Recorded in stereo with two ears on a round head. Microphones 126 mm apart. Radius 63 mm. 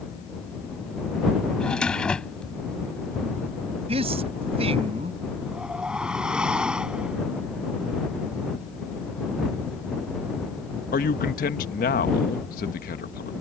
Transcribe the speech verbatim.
This thing Are you content now? Said the caterpillar.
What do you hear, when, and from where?
1.6 s a drawer: 5° left (ahead or behind)
3.9 s a man speaking: 45° right (ahead or behind)
5.4 s a whoosh: 5° right (ahead or behind)
10.9 s a man speaking: 65° left (ahead or behind)